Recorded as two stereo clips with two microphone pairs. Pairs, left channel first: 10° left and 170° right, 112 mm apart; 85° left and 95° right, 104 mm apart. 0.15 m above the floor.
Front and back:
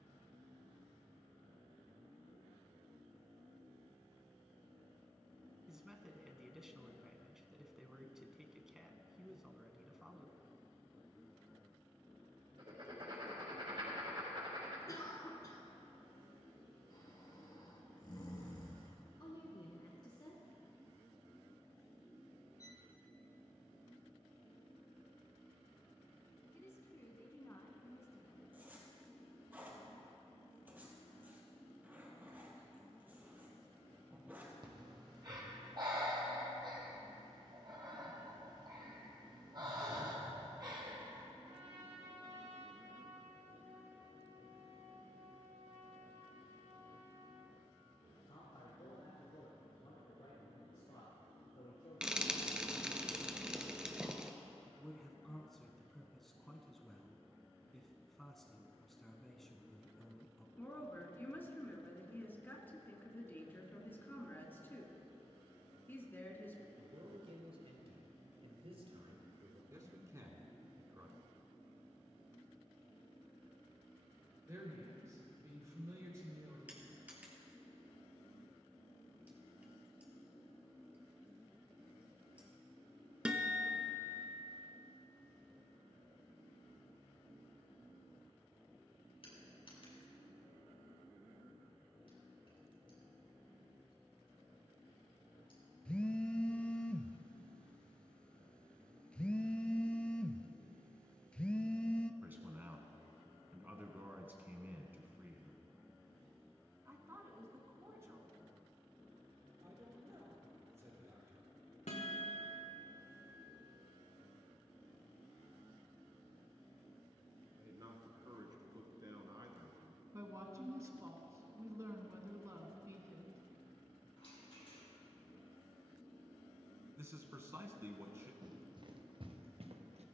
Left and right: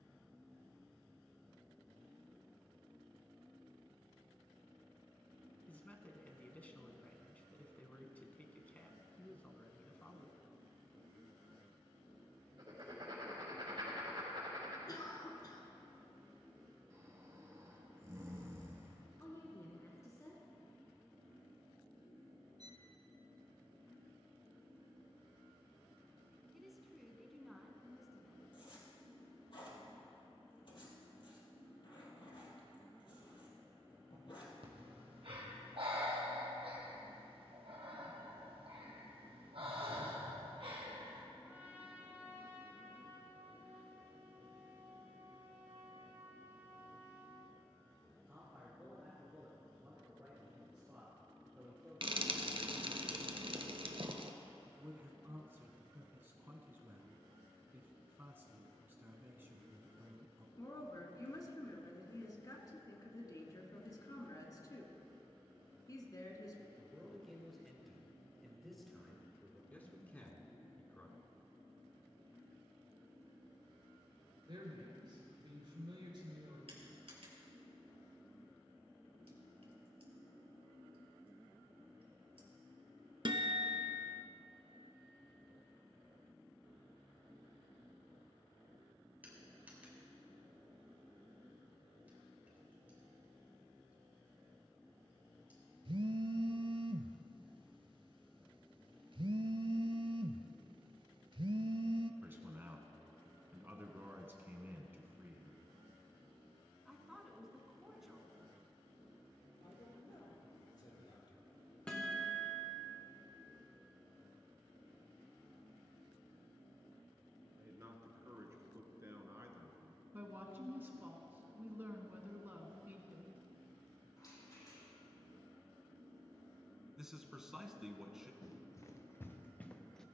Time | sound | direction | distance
5.7 | a man speaking | 115° left | 1.2 m
12.6 | writing | 130° right | 4 m
14.9 | a cough | 50° left | 1.6 m
16.9 | snoring | 40° right | 2.5 m
19.2 | a woman speaking | 35° left | 1.5 m
22.6 | a violin | 50° right | 1.2 m
26.5 | a woman speaking | 10° right | 1.2 m
28.5 | a zipper | 115° left | 3 m
34.6 | breathing | 125° right | 2.5 m
41.4 | a trumpet | 165° right | 4 m
48.3 | a man speaking | 20° right | 3.5 m
52.0 | frying | 90° right | 1.0 m
54.7 | a man speaking | 75° right | 1.1 m
60.6 | a woman speaking | 70° left | 1.9 m
66.8 | a man speaking | 175° left | 3.5 m
69.7 | a man speaking | 145° left | 2 m
74.5 | a man speaking | 115° right | 3 m
76.7 | crushing | 95° right | 3 m
83.2 | a guitar | 95° right | 1.1 m
89.2 | crushing | 20° right | 4.5 m
95.8 | a phone buzzing | 70° right | 0.5 m
102.2 | a man speaking | 130° right | 1.1 m
106.8 | a woman speaking | straight behind | 1.6 m
109.6 | a man speaking | 125° left | 4 m
111.9 | a guitar | 5° left | 3 m
117.5 | a man speaking | 145° right | 1.4 m
120.1 | a woman speaking | 145° right | 1.6 m
124.2 | a rattle | 35° left | 4 m
127.0 | a man speaking | 175° right | 1.2 m
128.4 | running footsteps | 140° left | 1.7 m